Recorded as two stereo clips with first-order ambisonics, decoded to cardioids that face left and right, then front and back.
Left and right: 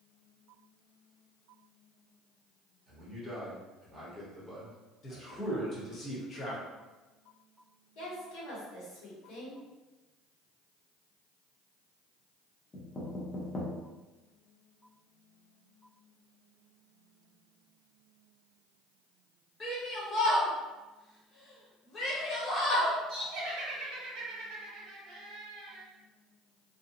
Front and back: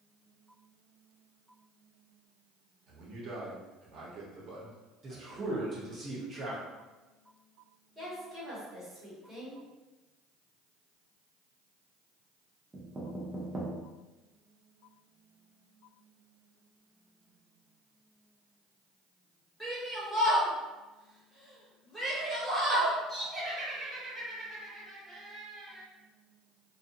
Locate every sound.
2.9 s a man speaking: 165° right, 1.0 m
5.0 s a man speaking: 130° left, 0.7 m
8.0 s a woman speaking: 95° left, 1.7 m
12.7 s knocking: 110° left, 0.5 m
19.6 s a shout: 75° left, 0.8 m
23.1 s laughter: 120° right, 1.0 m